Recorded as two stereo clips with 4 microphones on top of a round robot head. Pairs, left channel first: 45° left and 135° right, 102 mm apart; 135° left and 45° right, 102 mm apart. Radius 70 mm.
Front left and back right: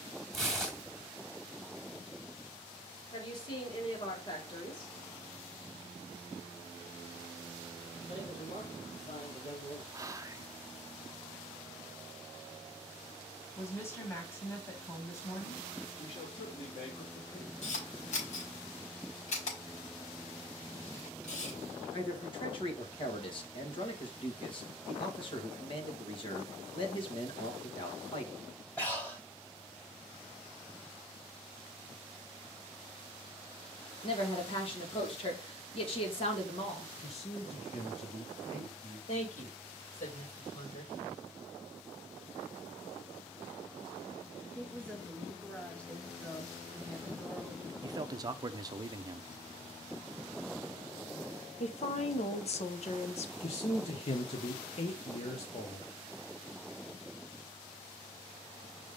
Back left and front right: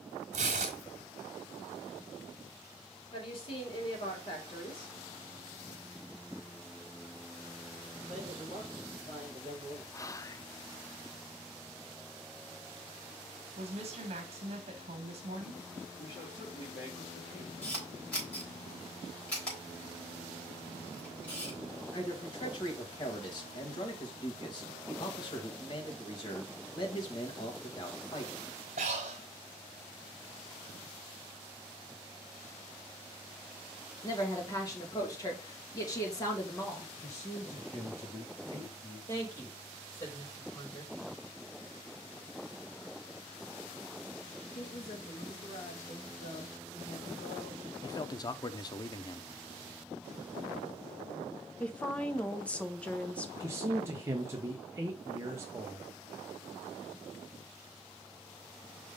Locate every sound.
0.3 s tearing paper: 40° right, 1.7 m
3.1 s a woman speaking: 95° left, 3 m
8.1 s a man speaking: 90° left, 3.5 m
9.9 s whispering: straight behind, 0.6 m
13.6 s a woman speaking: 20° right, 1.7 m
16.0 s a man speaking: 85° left, 2 m
17.6 s a camera shutter: 55° left, 3.5 m
21.9 s a man speaking: 85° left, 1.7 m
28.8 s breathing: 30° right, 1.8 m
34.0 s a woman speaking: 75° left, 2.5 m
37.0 s a man speaking: 75° left, 1.5 m
39.1 s a woman speaking: 65° left, 3.5 m
44.5 s a woman speaking: 125° left, 1.8 m
47.8 s a man speaking: straight behind, 0.7 m
51.6 s a woman speaking: 55° left, 0.8 m
53.4 s a man speaking: 20° left, 0.8 m